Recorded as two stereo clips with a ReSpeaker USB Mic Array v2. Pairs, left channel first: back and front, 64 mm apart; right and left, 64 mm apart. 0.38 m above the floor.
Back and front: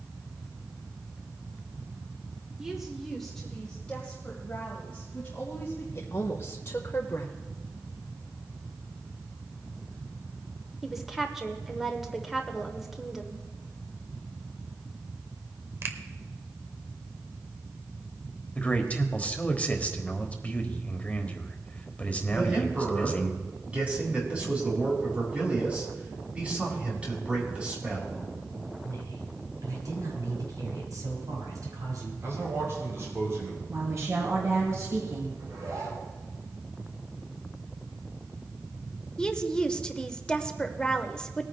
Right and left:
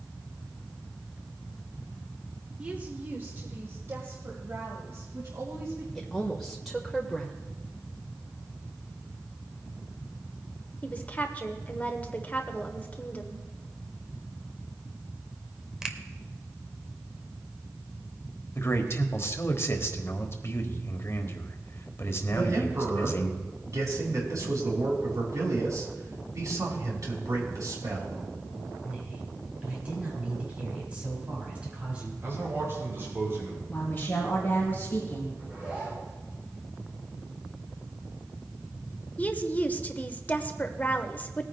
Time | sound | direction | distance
2.6 | a woman speaking | 60° left | 1.1 m
6.0 | a woman speaking | straight behind | 0.9 m
10.8 | a woman speaking | 80° right | 1.0 m
15.8 | a finger snap | 15° left | 1.0 m
18.6 | a man speaking | 120° right | 1.2 m
22.3 | a man speaking | 70° left | 3.5 m
28.8 | a woman speaking | 20° left | 5.5 m
32.2 | a man speaking | 45° left | 4.5 m
33.7 | a woman speaking | 35° right | 3.5 m
35.4 | a zipper | 25° left | 4 m
39.2 | a woman speaking | 115° right | 0.8 m